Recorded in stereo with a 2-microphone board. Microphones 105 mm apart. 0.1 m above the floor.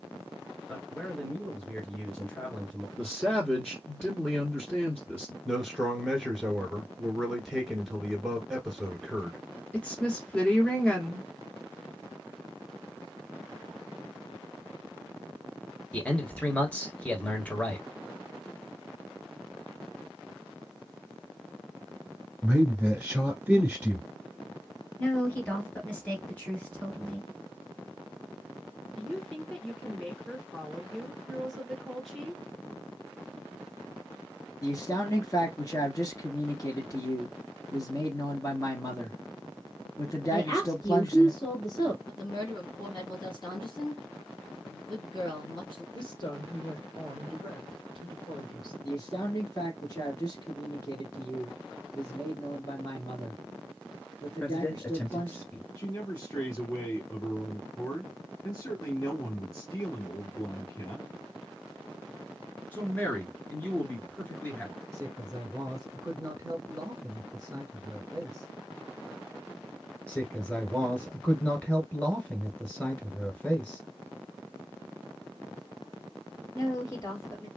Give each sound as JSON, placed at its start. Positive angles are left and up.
{"t": 0.7, "sound": "a man speaking", "side_deg": 5, "distance_m": 1.5}
{"t": 3.0, "sound": "a man speaking", "side_deg": 15, "distance_m": 1.2}
{"t": 5.5, "sound": "a man speaking", "side_deg": 0, "distance_m": 1.2}
{"t": 9.7, "sound": "a woman speaking", "side_deg": 10, "distance_m": 1.1}
{"t": 15.9, "sound": "a man speaking", "side_deg": 15, "distance_m": 1.3}
{"t": 22.4, "sound": "a man speaking", "side_deg": -15, "distance_m": 1.6}
{"t": 25.0, "sound": "a woman speaking", "side_deg": 15, "distance_m": 1.4}
{"t": 29.0, "sound": "a woman speaking", "side_deg": 5, "distance_m": 1.1}
{"t": 34.6, "sound": "a man speaking", "side_deg": 35, "distance_m": 1.2}
{"t": 40.3, "sound": "a woman speaking", "side_deg": 40, "distance_m": 1.9}
{"t": 42.1, "sound": "a woman speaking", "side_deg": 45, "distance_m": 2.5}
{"t": 45.9, "sound": "a woman speaking", "side_deg": 50, "distance_m": 1.9}
{"t": 48.8, "sound": "a man speaking", "side_deg": 40, "distance_m": 1.9}
{"t": 54.4, "sound": "a man speaking", "side_deg": 20, "distance_m": 2.0}
{"t": 55.8, "sound": "a man speaking", "side_deg": 40, "distance_m": 1.8}
{"t": 62.7, "sound": "a man speaking", "side_deg": 15, "distance_m": 1.4}
{"t": 64.9, "sound": "a man speaking", "side_deg": -25, "distance_m": 1.4}
{"t": 70.1, "sound": "a man speaking", "side_deg": 10, "distance_m": 1.3}
{"t": 76.5, "sound": "a woman speaking", "side_deg": 35, "distance_m": 1.8}